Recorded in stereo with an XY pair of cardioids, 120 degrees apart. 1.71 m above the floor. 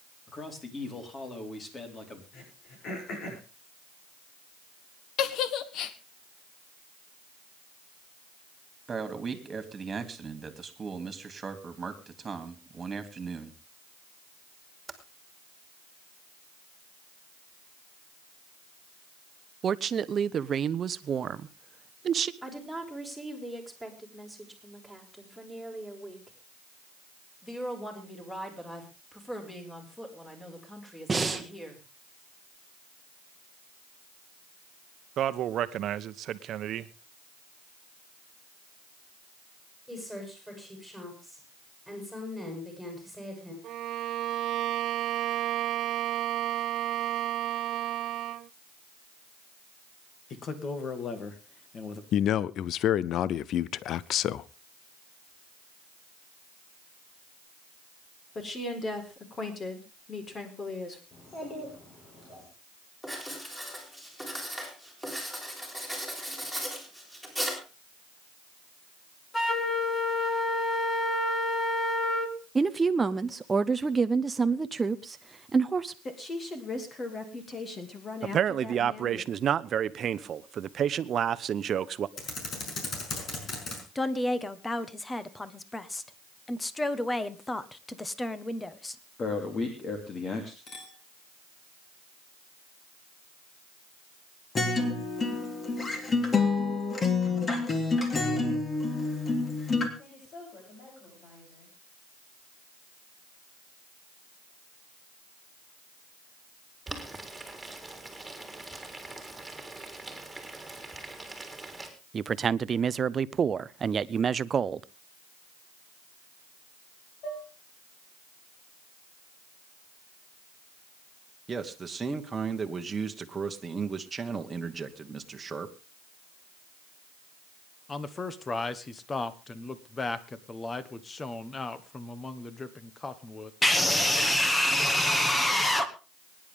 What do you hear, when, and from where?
0.3 s a man speaking: 30° left, 4.5 m
2.3 s throat clearing: 65° left, 7.5 m
5.2 s a giggle: 70° left, 1.3 m
8.9 s a man speaking: 30° right, 2.5 m
14.9 s typing on a keyboard: 25° right, 2.5 m
19.6 s a woman speaking: 45° right, 0.9 m
22.4 s a woman speaking: 5° left, 5 m
27.4 s a woman speaking: 15° left, 5.5 m
31.1 s breathing: 15° right, 1.6 m
35.2 s a man speaking: 60° right, 1.0 m
39.9 s a woman speaking: 5° left, 9.5 m
43.6 s a violin: 65° right, 0.7 m
50.3 s a man speaking: 45° left, 2.5 m
52.1 s a man speaking: 60° left, 0.6 m
58.4 s a woman speaking: 35° left, 4.5 m
61.1 s a child speaking: 35° left, 5 m
63.0 s writing: 10° left, 7 m
69.3 s a flute: 25° left, 2.5 m
72.5 s a woman speaking: 20° right, 0.7 m
76.0 s a woman speaking: 30° left, 2.5 m
78.2 s a man speaking: 50° right, 0.8 m
82.2 s typing on a keyboard: 50° left, 5.5 m
84.0 s a woman speaking: 15° left, 1.4 m
89.2 s a man speaking: 40° left, 3 m
90.7 s a clink: 40° left, 6 m
94.5 s a guitar: 30° left, 3 m
100.0 s a woman speaking: 55° left, 8 m
106.9 s boiling: 5° right, 4 m
112.1 s a man speaking: 35° right, 0.6 m
117.2 s dishes clattering: 60° left, 7.5 m
121.5 s a man speaking: 20° right, 1.5 m
127.9 s a man speaking: 25° left, 1.5 m
133.6 s a scream: 15° left, 2.0 m